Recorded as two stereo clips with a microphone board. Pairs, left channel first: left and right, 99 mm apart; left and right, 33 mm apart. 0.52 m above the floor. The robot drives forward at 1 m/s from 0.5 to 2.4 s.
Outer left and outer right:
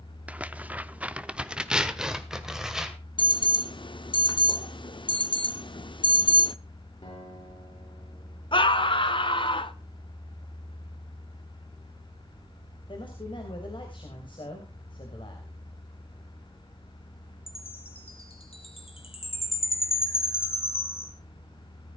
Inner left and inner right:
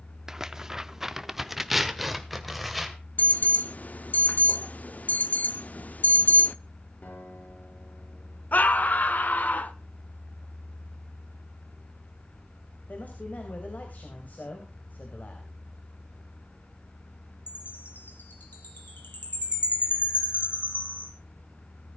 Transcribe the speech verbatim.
They must be men where the light shines so, said the lad.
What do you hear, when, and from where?
0.3 s tearing paper: 15° right (ahead or behind), 0.7 m; by 3.0 s 5° right (ahead or behind), 1.8 m
3.2 s an alarm: 55° left (ahead or behind), 0.7 m
7.0 s a guitar: 65° left (ahead or behind), 9.5 m
8.5 s a scream: 55° left (ahead or behind), 1.4 m
12.9 s a man speaking: 55° left (ahead or behind), 3.5 m
17.5 s a chime: 70° left (ahead or behind), 4 m